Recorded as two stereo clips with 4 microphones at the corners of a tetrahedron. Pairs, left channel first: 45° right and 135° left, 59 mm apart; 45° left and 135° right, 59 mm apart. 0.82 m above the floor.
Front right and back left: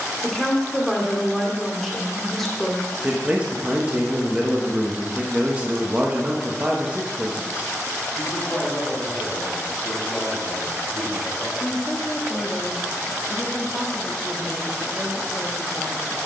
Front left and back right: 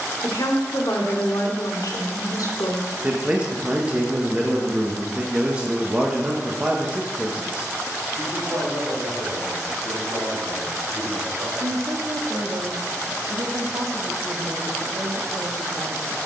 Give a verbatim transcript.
The Count provided a wide luncheon in his book. They placed a tiny table in the middle of the room and take notice that it was large enough for five or six persons.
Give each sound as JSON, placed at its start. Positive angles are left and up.
{"t": 0.2, "sound": "a woman speaking", "azimuth_deg": 45, "distance_m": 1.7}
{"t": 3.0, "sound": "a man speaking", "azimuth_deg": 180, "distance_m": 0.8}
{"t": 8.1, "sound": "a man speaking", "azimuth_deg": -140, "distance_m": 4.0}
{"t": 11.6, "sound": "a woman speaking", "azimuth_deg": -120, "distance_m": 1.2}